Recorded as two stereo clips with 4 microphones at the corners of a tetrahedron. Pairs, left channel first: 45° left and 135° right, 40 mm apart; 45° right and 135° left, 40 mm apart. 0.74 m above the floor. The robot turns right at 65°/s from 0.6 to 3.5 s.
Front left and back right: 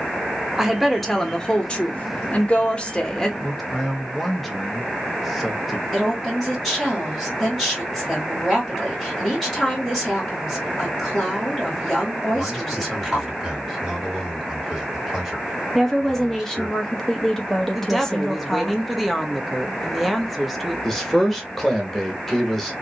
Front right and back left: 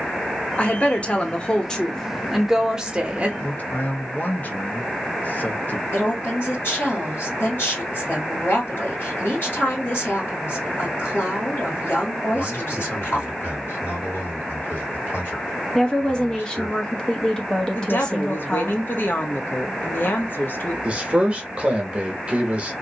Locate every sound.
0.6 s a woman speaking: 65° right, 0.9 m; by 3.3 s 110° left, 0.9 m
3.4 s a man speaking: 45° right, 1.0 m; by 5.8 s 40° right, 1.0 m
5.9 s a woman speaking: 35° right, 2 m
12.3 s a man speaking: 45° right, 2 m
15.8 s a woman speaking: 20° right, 0.7 m
17.8 s a woman speaking: 45° right, 0.8 m
20.8 s a man speaking: 130° left, 1.1 m